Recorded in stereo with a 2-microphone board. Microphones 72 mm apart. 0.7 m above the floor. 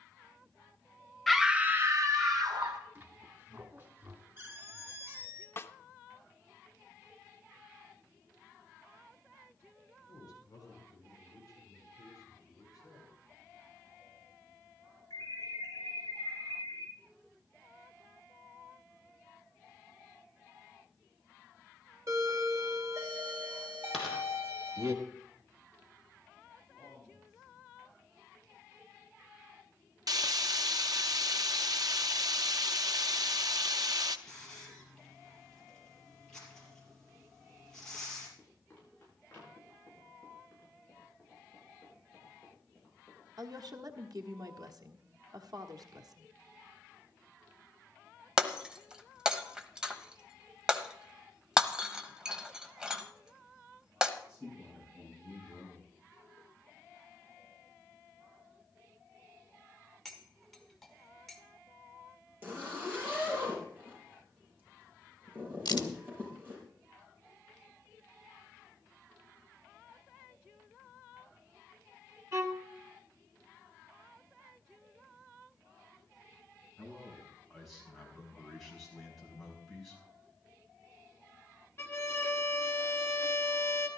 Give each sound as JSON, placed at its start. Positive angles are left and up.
{"t": 1.3, "sound": "a scream", "side_deg": 0, "distance_m": 0.7}
{"t": 3.0, "sound": "a squeak", "side_deg": -35, "distance_m": 1.2}
{"t": 5.6, "sound": "a snare drum", "side_deg": 35, "distance_m": 0.6}
{"t": 10.1, "sound": "a man speaking", "side_deg": 50, "distance_m": 5.5}
{"t": 15.1, "sound": "an alarm", "side_deg": 55, "distance_m": 6.5}
{"t": 22.1, "sound": "a doorbell", "side_deg": -45, "distance_m": 1.4}
{"t": 23.9, "sound": "a dropped coin", "side_deg": 5, "distance_m": 3.5}
{"t": 26.6, "sound": "a man speaking", "side_deg": 45, "distance_m": 5.0}
{"t": 30.1, "sound": "frying", "side_deg": -60, "distance_m": 0.6}
{"t": 34.3, "sound": "a hiss", "side_deg": 10, "distance_m": 4.5}
{"t": 38.4, "sound": "running footsteps", "side_deg": 30, "distance_m": 9.5}
{"t": 43.4, "sound": "a woman speaking", "side_deg": -60, "distance_m": 1.2}
{"t": 48.4, "sound": "breaking glass", "side_deg": -10, "distance_m": 1.0}
{"t": 54.3, "sound": "a man speaking", "side_deg": 0, "distance_m": 9.0}
{"t": 60.0, "sound": "cutlery clinking", "side_deg": 5, "distance_m": 1.4}
{"t": 62.4, "sound": "a zipper", "side_deg": -25, "distance_m": 6.5}
{"t": 65.7, "sound": "a crack", "side_deg": 75, "distance_m": 1.2}
{"t": 72.3, "sound": "a violin", "side_deg": -40, "distance_m": 1.3}
{"t": 76.8, "sound": "a man speaking", "side_deg": 5, "distance_m": 5.0}
{"t": 81.8, "sound": "a violin", "side_deg": 35, "distance_m": 1.3}